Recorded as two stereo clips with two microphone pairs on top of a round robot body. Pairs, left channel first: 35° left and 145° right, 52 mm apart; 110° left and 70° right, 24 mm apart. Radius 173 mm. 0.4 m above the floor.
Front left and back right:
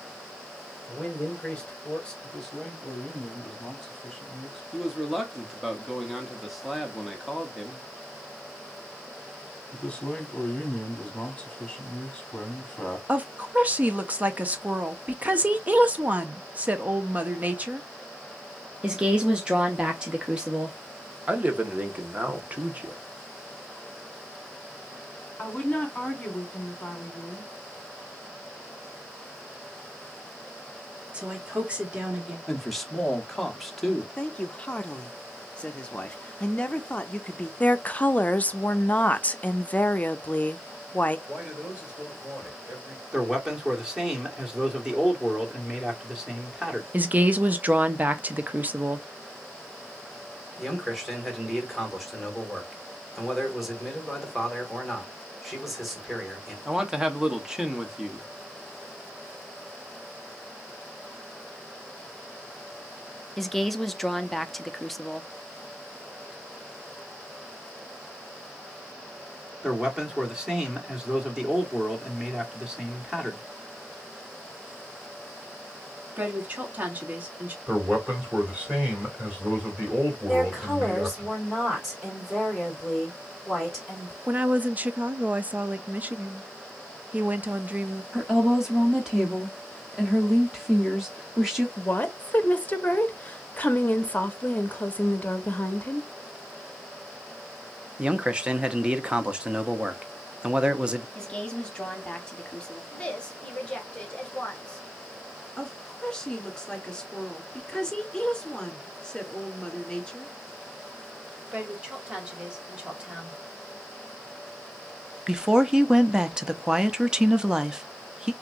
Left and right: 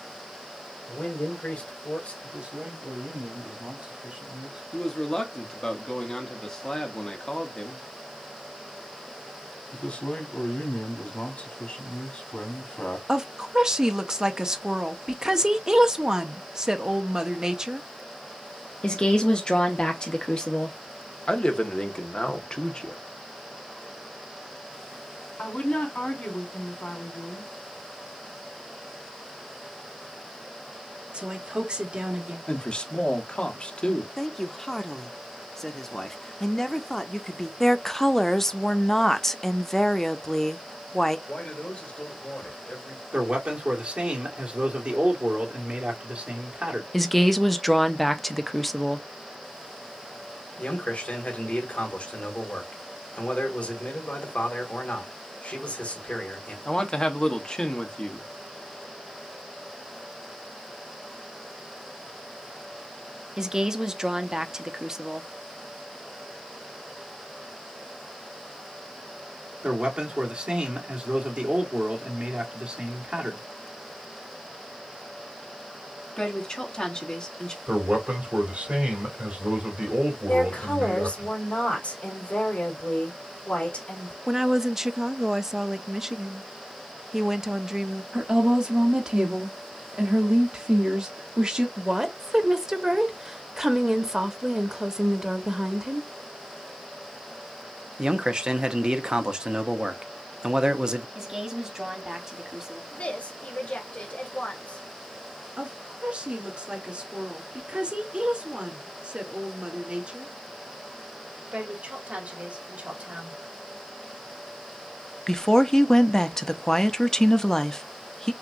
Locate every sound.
0.9 s a man speaking: 105° left, 3 m
2.2 s a man speaking: 50° right, 2.5 m
4.7 s a man speaking: 130° left, 1.3 m
9.7 s a man speaking: 105° left, 2 m
13.1 s a woman speaking: 105° right, 1.1 m
18.8 s a woman speaking: 145° left, 1.0 m
21.3 s a man speaking: 155° left, 1.1 m
25.4 s a woman speaking: 105° left, 2 m
31.1 s a woman speaking: 80° right, 2.0 m
32.5 s a man speaking: 120° left, 1.2 m
34.2 s a man speaking: 60° left, 0.9 m
37.6 s a woman speaking: 50° left, 0.8 m
41.3 s a man speaking: 150° left, 2.5 m
43.1 s a man speaking: 70° right, 2 m
46.9 s a woman speaking: 165° right, 0.9 m
50.6 s a man speaking: 125° left, 2 m
56.6 s a man speaking: 140° left, 1.3 m
63.4 s a woman speaking: 45° right, 0.9 m
69.6 s a man speaking: 70° right, 1.9 m
76.2 s a woman speaking: 160° left, 1.9 m
77.7 s a man speaking: 80° right, 3 m
80.3 s a woman speaking: 125° left, 2.5 m
84.3 s a woman speaking: 120° right, 0.8 m
88.1 s a woman speaking: 65° right, 1.4 m
91.8 s a woman speaking: 10° right, 1.0 m
98.0 s a man speaking: 85° right, 1.0 m
101.2 s a woman speaking: 20° right, 1.6 m
102.9 s a woman speaking: 100° left, 1.5 m
105.6 s a woman speaking: 40° right, 2 m
111.5 s a woman speaking: 75° right, 2 m
115.3 s a woman speaking: 150° left, 0.9 m